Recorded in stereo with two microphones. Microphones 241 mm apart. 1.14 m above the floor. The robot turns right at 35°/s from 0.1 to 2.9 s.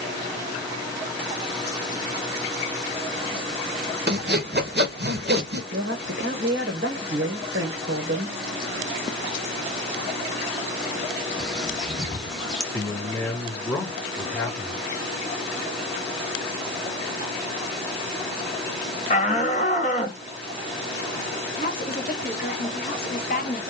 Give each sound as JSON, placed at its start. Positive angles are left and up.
{"t": 4.1, "sound": "sawing", "side_deg": -45, "distance_m": 0.6}
{"t": 5.7, "sound": "a woman speaking", "side_deg": -55, "distance_m": 1.0}
{"t": 11.4, "sound": "a bird", "side_deg": 0, "distance_m": 0.8}
{"t": 12.7, "sound": "a man speaking", "side_deg": 10, "distance_m": 1.3}
{"t": 19.1, "sound": "a shout", "side_deg": 30, "distance_m": 1.0}
{"t": 21.6, "sound": "a woman speaking", "side_deg": 35, "distance_m": 0.8}